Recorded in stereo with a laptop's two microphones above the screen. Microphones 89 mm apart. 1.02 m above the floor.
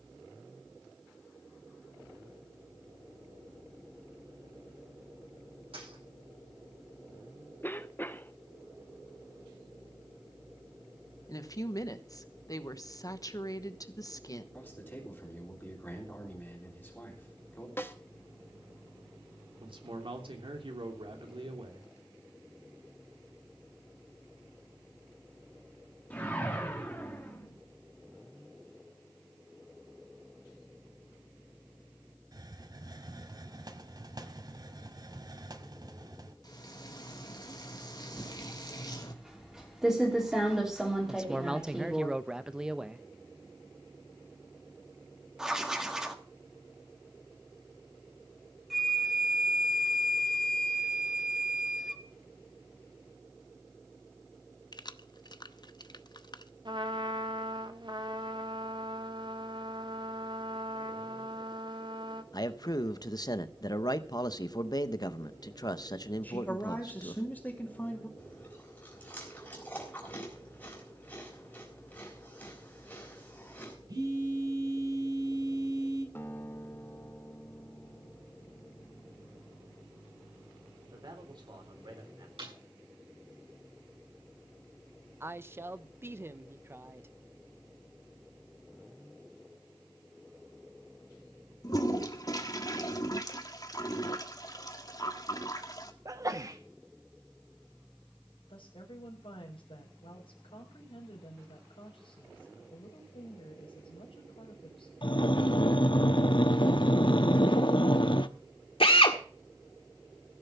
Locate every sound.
5.7 s a dropped coin: 80° right, 9.5 m
7.6 s a cough: 25° left (ahead or behind), 0.7 m
11.3 s a woman speaking: 40° left (ahead or behind), 1.0 m
14.5 s a man speaking: 20° left (ahead or behind), 3.5 m
17.8 s a snare drum: 25° left (ahead or behind), 1.6 m
19.6 s a man speaking: 70° right (ahead or behind), 3 m
26.1 s a whoosh: 15° left (ahead or behind), 2.5 m
32.3 s a hiss: 45° right (ahead or behind), 1.5 m
36.4 s frying: 50° left (ahead or behind), 1.5 m
38.1 s typing on a keyboard: 5° right (ahead or behind), 3 m
41.1 s a man speaking: 5° right (ahead or behind), 1.2 m
45.4 s writing: 5° right (ahead or behind), 1.9 m
48.7 s a flute: 5° right (ahead or behind), 1.0 m
54.7 s keys jangling: 55° left (ahead or behind), 0.7 m
56.6 s a trumpet: 55° right (ahead or behind), 1.2 m
62.3 s a man speaking: 45° left (ahead or behind), 0.7 m
66.2 s a man speaking: 20° left (ahead or behind), 2.5 m
68.2 s chewing: 20° left (ahead or behind), 3.5 m
73.9 s a phone buzzing: 45° right (ahead or behind), 2.5 m
76.2 s a guitar: 25° left (ahead or behind), 1.1 m
80.9 s a man speaking: 55° right (ahead or behind), 4 m
82.4 s a snare drum: 75° right (ahead or behind), 6.5 m
85.2 s a woman speaking: 25° right (ahead or behind), 0.6 m
91.6 s a toilet flushing: 45° left (ahead or behind), 1.5 m
96.0 s a sneeze: 40° right (ahead or behind), 0.6 m
98.5 s a woman speaking: 80° left, 3.5 m
105.0 s breathing: 65° left (ahead or behind), 0.8 m
108.8 s a drill: 80° left, 1.5 m